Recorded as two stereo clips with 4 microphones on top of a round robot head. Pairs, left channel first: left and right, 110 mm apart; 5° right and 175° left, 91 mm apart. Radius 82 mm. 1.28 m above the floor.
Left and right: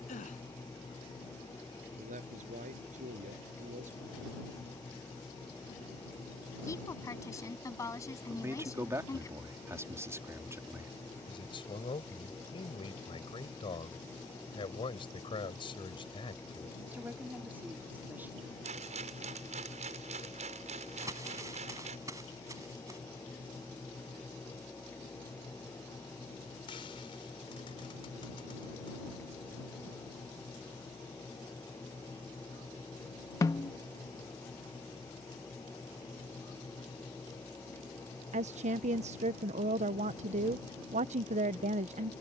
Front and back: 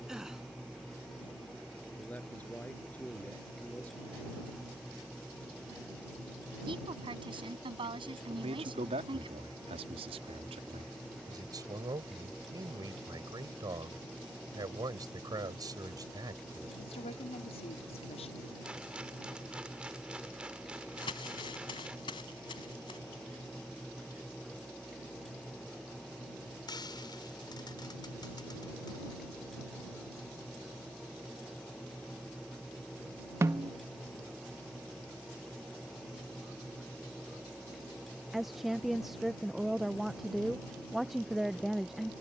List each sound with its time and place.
0.1 s a gasp: 90° left
2.0 s a man speaking: 85° right
6.7 s a woman speaking: 150° left
8.3 s a man speaking: 155° right
11.3 s a man speaking: 130° left
16.8 s a woman speaking: 15° right
18.6 s a rattle: 100° right
21.0 s crumpling: 30° right
26.7 s frying: 35° left
33.4 s a snare drum: 135° left
38.3 s a woman speaking: 95° right